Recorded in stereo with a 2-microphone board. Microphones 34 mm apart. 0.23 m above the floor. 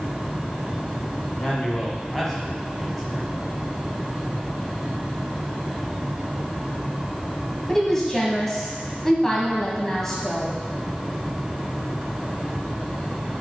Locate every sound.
1.4 s a man speaking: 25° left (ahead or behind), 2 m; by 3.6 s 25° right (ahead or behind), 1.9 m
7.7 s a woman speaking: 10° left (ahead or behind), 1.5 m